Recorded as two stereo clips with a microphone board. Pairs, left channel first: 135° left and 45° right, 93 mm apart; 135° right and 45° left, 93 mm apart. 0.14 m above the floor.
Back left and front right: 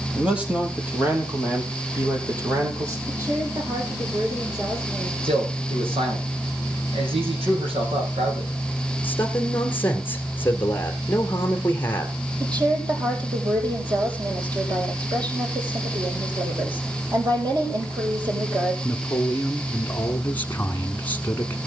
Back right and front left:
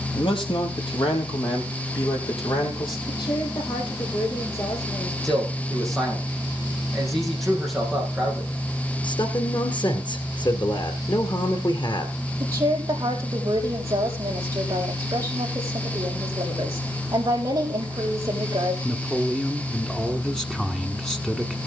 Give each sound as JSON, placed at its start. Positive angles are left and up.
{"t": 0.1, "sound": "a man speaking", "azimuth_deg": -125, "distance_m": 3.5}
{"t": 3.1, "sound": "a woman speaking", "azimuth_deg": -105, "distance_m": 5.0}
{"t": 5.2, "sound": "a man speaking", "azimuth_deg": -50, "distance_m": 5.5}
{"t": 9.0, "sound": "a man speaking", "azimuth_deg": -160, "distance_m": 2.0}
{"t": 12.4, "sound": "a woman speaking", "azimuth_deg": -5, "distance_m": 5.0}
{"t": 18.8, "sound": "a man speaking", "azimuth_deg": 150, "distance_m": 1.0}